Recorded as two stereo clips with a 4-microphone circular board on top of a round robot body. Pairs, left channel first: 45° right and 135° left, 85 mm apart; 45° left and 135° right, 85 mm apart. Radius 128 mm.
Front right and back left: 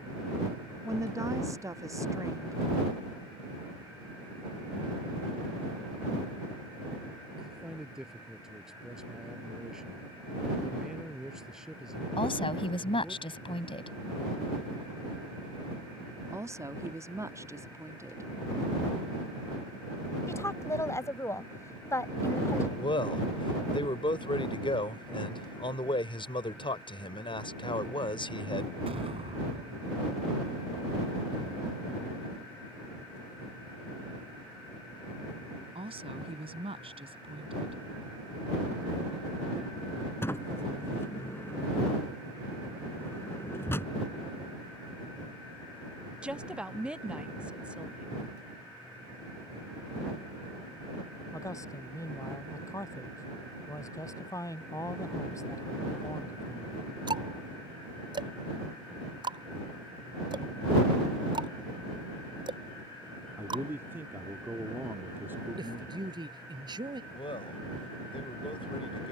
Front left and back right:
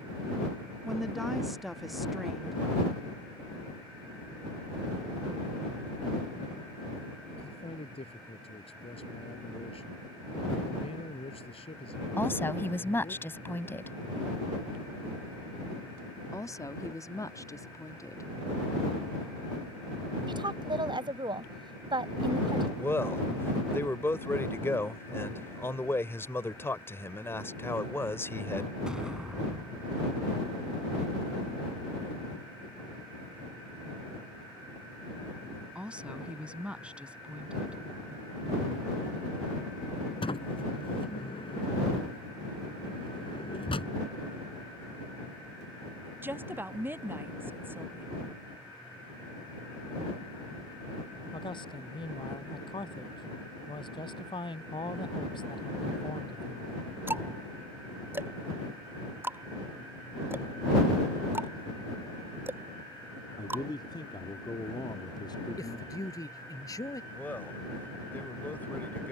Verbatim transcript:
When the dye stuff is strained, I find it difficult to express my admiration for the manner in which the ship is handled. Also, he was much disappointed. Also, he was much disappointed. We talked little as a rule, but in the party... Well, they were both ready to go, and on the way his mother talked to him and asked how it was he had... Also, he was much disappointed. Just about midnight, said Sylvia. Augustine, meanwhile, at Carthage, was justifying all the hopes that had been formed of him. I really think I will go along with this big man. If the duty enjoyed... Well, they were both ready to go.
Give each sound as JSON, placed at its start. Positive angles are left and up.
{"t": 0.8, "sound": "a woman speaking", "azimuth_deg": 135}
{"t": 7.4, "sound": "a man speaking", "azimuth_deg": 50}
{"t": 12.2, "sound": "a woman speaking", "azimuth_deg": -20}
{"t": 16.3, "sound": "a woman speaking", "azimuth_deg": 85}
{"t": 20.3, "sound": "a woman speaking", "azimuth_deg": -105}
{"t": 22.8, "sound": "a man speaking", "azimuth_deg": -20}
{"t": 28.9, "sound": "an explosion", "azimuth_deg": 140}
{"t": 35.8, "sound": "a woman speaking", "azimuth_deg": 145}
{"t": 40.2, "sound": "a sliding door", "azimuth_deg": 20}
{"t": 46.2, "sound": "a woman speaking", "azimuth_deg": -160}
{"t": 51.3, "sound": "a man speaking", "azimuth_deg": 10}
{"t": 57.1, "sound": "ticking", "azimuth_deg": 160}
{"t": 63.4, "sound": "a man speaking", "azimuth_deg": 70}
{"t": 65.6, "sound": "a man speaking", "azimuth_deg": 95}
{"t": 67.1, "sound": "a man speaking", "azimuth_deg": -25}